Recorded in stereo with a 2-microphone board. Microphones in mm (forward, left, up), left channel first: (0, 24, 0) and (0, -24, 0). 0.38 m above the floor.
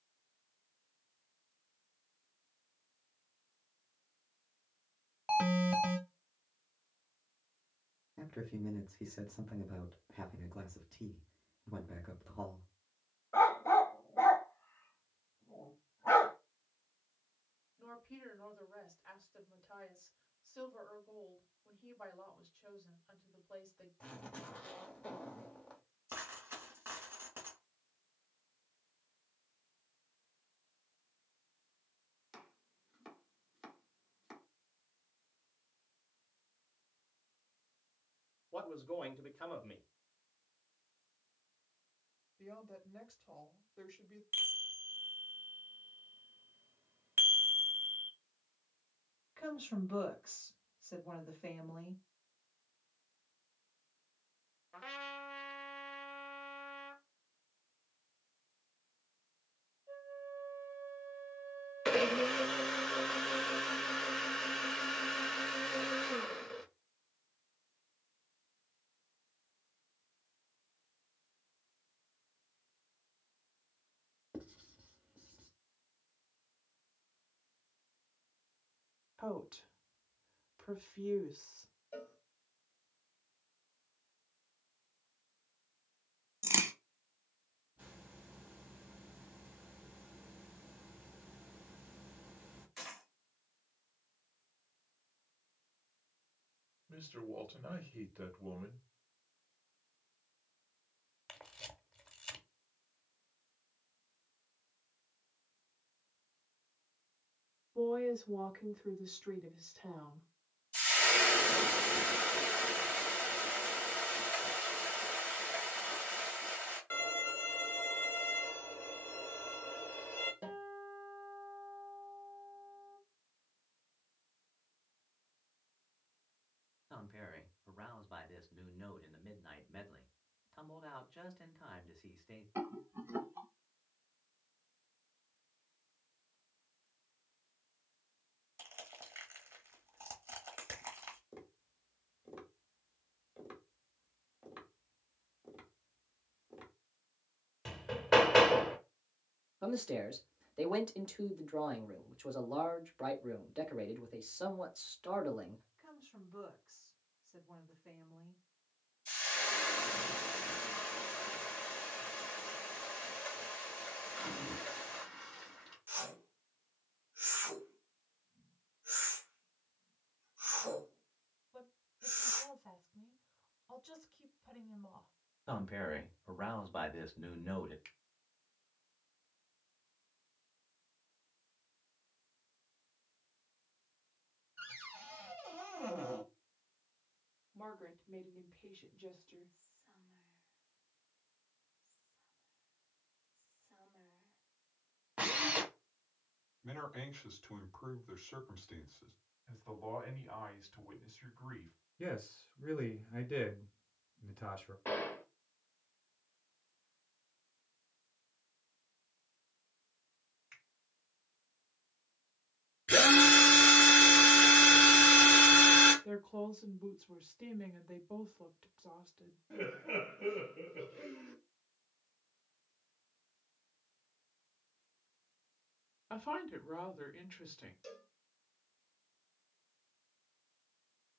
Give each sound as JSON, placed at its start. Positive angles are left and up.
{"t": 5.3, "sound": "an alarm", "side_deg": -25, "distance_m": 0.9}
{"t": 8.2, "sound": "a man speaking", "side_deg": -5, "distance_m": 1.0}
{"t": 13.3, "sound": "a dog barking", "side_deg": 65, "distance_m": 0.6}
{"t": 17.8, "sound": "a woman speaking", "side_deg": 15, "distance_m": 2.0}
{"t": 24.0, "sound": "a zipper", "side_deg": 25, "distance_m": 1.1}
{"t": 26.1, "sound": "a dropped coin", "side_deg": -50, "distance_m": 1.6}
{"t": 32.3, "sound": "chopping", "side_deg": -5, "distance_m": 1.2}
{"t": 38.5, "sound": "a man speaking", "side_deg": 20, "distance_m": 0.9}
{"t": 42.4, "sound": "a woman speaking", "side_deg": 5, "distance_m": 0.9}
{"t": 44.3, "sound": "a chime", "side_deg": -60, "distance_m": 0.7}
{"t": 49.4, "sound": "a woman speaking", "side_deg": 20, "distance_m": 1.7}
{"t": 54.7, "sound": "a trumpet", "side_deg": 15, "distance_m": 0.7}
{"t": 59.9, "sound": "a flute", "side_deg": -65, "distance_m": 0.8}
{"t": 61.9, "sound": "a blender", "side_deg": 5, "distance_m": 0.5}
{"t": 74.3, "sound": "writing", "side_deg": -25, "distance_m": 1.1}
{"t": 79.2, "sound": "a woman speaking", "side_deg": -25, "distance_m": 0.8}
{"t": 81.9, "sound": "a cowbell", "side_deg": 35, "distance_m": 0.8}
{"t": 86.4, "sound": "a crack", "side_deg": -75, "distance_m": 0.5}
{"t": 87.8, "sound": "a hiss", "side_deg": -30, "distance_m": 2.5}
{"t": 92.8, "sound": "a dropped coin", "side_deg": -5, "distance_m": 2.0}
{"t": 96.9, "sound": "a man speaking", "side_deg": -40, "distance_m": 1.3}
{"t": 101.3, "sound": "a camera shutter", "side_deg": 10, "distance_m": 0.8}
{"t": 107.8, "sound": "a woman speaking", "side_deg": -15, "distance_m": 0.9}
{"t": 110.7, "sound": "frying", "side_deg": 25, "distance_m": 1.7}
{"t": 116.9, "sound": "a violin", "side_deg": 50, "distance_m": 0.8}
{"t": 120.4, "sound": "a guitar", "side_deg": -35, "distance_m": 1.7}
{"t": 126.9, "sound": "a man speaking", "side_deg": 0, "distance_m": 0.9}
{"t": 132.6, "sound": "a rattle", "side_deg": -65, "distance_m": 0.6}
{"t": 138.6, "sound": "crushing", "side_deg": -60, "distance_m": 0.9}
{"t": 141.3, "sound": "tapping", "side_deg": -30, "distance_m": 1.1}
{"t": 147.7, "sound": "hammering", "side_deg": 5, "distance_m": 0.7}
{"t": 149.6, "sound": "a man speaking", "side_deg": -20, "distance_m": 1.0}
{"t": 155.8, "sound": "a woman speaking", "side_deg": -5, "distance_m": 2.0}
{"t": 159.1, "sound": "frying", "side_deg": 25, "distance_m": 1.3}
{"t": 164.1, "sound": "a splash", "side_deg": 0, "distance_m": 1.8}
{"t": 165.9, "sound": "a whoosh", "side_deg": -45, "distance_m": 1.4}
{"t": 171.5, "sound": "a woman speaking", "side_deg": 0, "distance_m": 1.0}
{"t": 175.5, "sound": "a man speaking", "side_deg": 20, "distance_m": 1.3}
{"t": 177.8, "sound": "a finger snap", "side_deg": -25, "distance_m": 0.8}
{"t": 184.6, "sound": "a cupboard door", "side_deg": -45, "distance_m": 2.0}
{"t": 187.5, "sound": "a woman speaking", "side_deg": 20, "distance_m": 1.4}
{"t": 189.5, "sound": "whispering", "side_deg": -40, "distance_m": 2.0}
{"t": 195.2, "sound": "a drill", "side_deg": -30, "distance_m": 1.1}
{"t": 196.6, "sound": "a man speaking", "side_deg": -10, "distance_m": 2.5}
{"t": 199.5, "sound": "a man speaking", "side_deg": -10, "distance_m": 2.5}
{"t": 202.0, "sound": "a man speaking", "side_deg": 30, "distance_m": 1.2}
{"t": 204.8, "sound": "a gunshot", "side_deg": 50, "distance_m": 0.6}
{"t": 210.5, "sound": "a finger snap", "side_deg": -15, "distance_m": 2.5}
{"t": 212.9, "sound": "a drill", "side_deg": 40, "distance_m": 1.4}
{"t": 216.0, "sound": "a woman speaking", "side_deg": -20, "distance_m": 0.9}
{"t": 219.5, "sound": "laughter", "side_deg": 5, "distance_m": 1.9}
{"t": 226.1, "sound": "a woman speaking", "side_deg": 25, "distance_m": 0.8}
{"t": 227.8, "sound": "a cowbell", "side_deg": 5, "distance_m": 1.0}